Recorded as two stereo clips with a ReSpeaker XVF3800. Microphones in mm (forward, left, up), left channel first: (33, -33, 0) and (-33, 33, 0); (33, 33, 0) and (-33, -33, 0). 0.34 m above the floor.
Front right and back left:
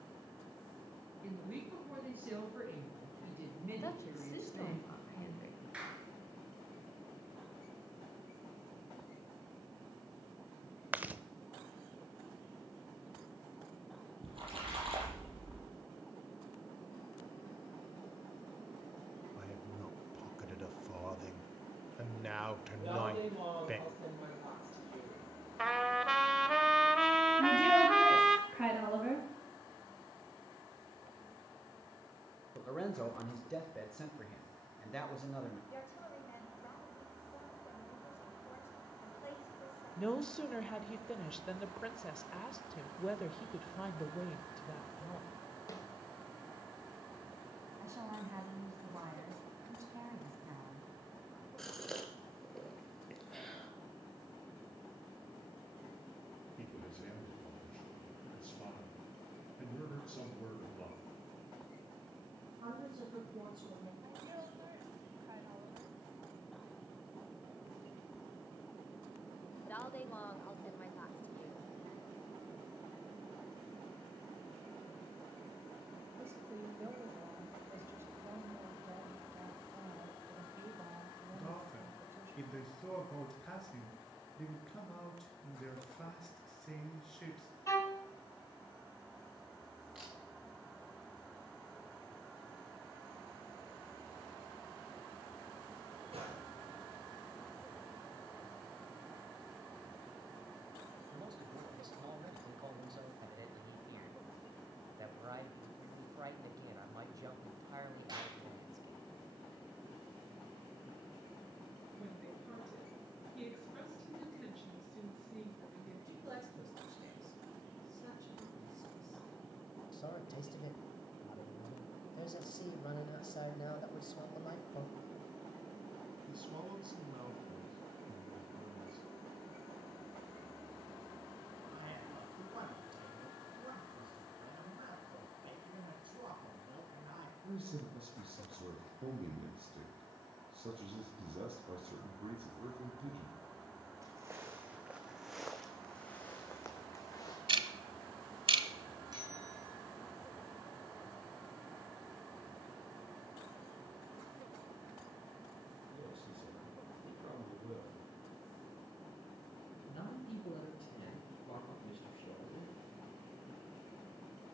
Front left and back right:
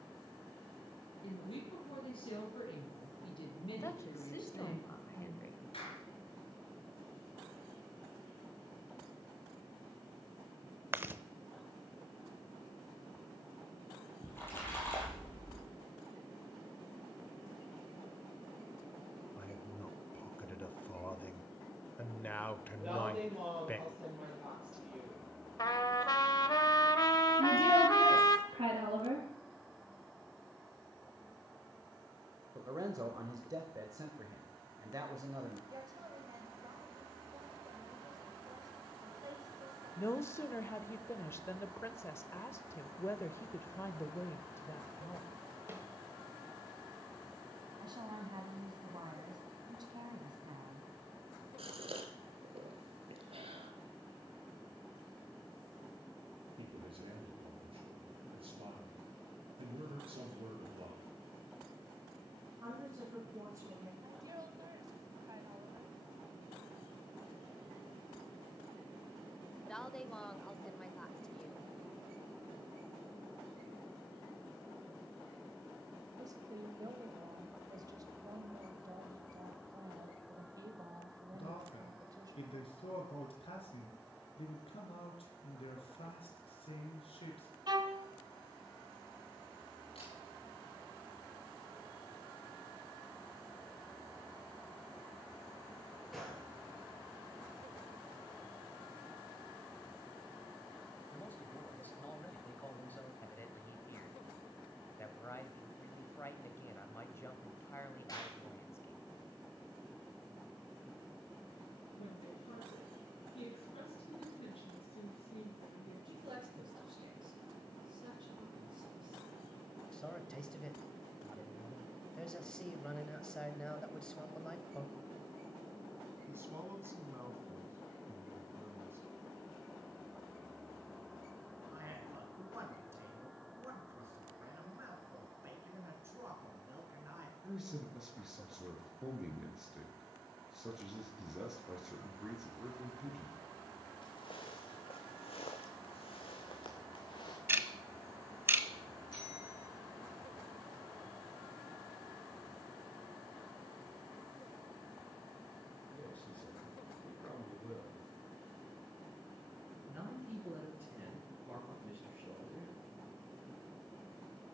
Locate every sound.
1.2 s a woman speaking: 65° left, 5.5 m; by 4.8 s 80° left, 3 m
3.8 s a woman speaking: straight ahead, 1.6 m
5.7 s a clap: 60° left, 4 m
10.9 s chewing: 170° right, 0.5 m
14.2 s a splash: 110° left, 5.5 m
19.4 s a man speaking: 60° left, 0.8 m
22.8 s a woman speaking: 145° left, 6 m
25.6 s a trumpet: 50° left, 1.1 m
27.4 s a woman speaking: 145° right, 5.5 m
32.5 s a man speaking: 120° right, 1.6 m
35.7 s a woman speaking: 100° right, 1.7 m
40.0 s a woman speaking: 30° left, 0.9 m
45.7 s a snare drum: 80° right, 1.7 m
47.8 s a woman speaking: 170° right, 2.5 m
51.6 s a gasp: 130° right, 2.0 m
56.6 s a man speaking: 130° right, 5 m
62.6 s a woman speaking: 165° left, 4.5 m
64.0 s a woman speaking: straight behind, 2.0 m
69.7 s a woman speaking: 20° right, 0.9 m
76.2 s a woman speaking: 170° right, 1.5 m
81.3 s a man speaking: 40° left, 4.5 m
87.7 s a violin: 100° right, 1.7 m
90.0 s a camera shutter: 55° left, 6.5 m
96.1 s a gunshot: 135° left, 5 m
101.1 s a man speaking: 110° left, 1.9 m
103.2 s a man speaking: 100° left, 1.5 m
108.1 s a clap: 95° left, 5 m
112.0 s a woman speaking: 50° left, 6 m
116.0 s a man speaking: 170° right, 6 m
119.9 s a man speaking: 35° right, 1.6 m
126.3 s a man speaking: 160° left, 2.5 m
131.7 s a man speaking: 165° left, 4.5 m
137.4 s a man speaking: 140° left, 4.5 m
144.0 s footsteps: 80° left, 1.8 m; by 147.4 s 10° left, 2 m
147.5 s ticking: 160° left, 0.9 m
149.1 s a bell: 90° left, 7 m
155.9 s a man speaking: 120° left, 5 m
159.9 s a man speaking: 60° right, 4.5 m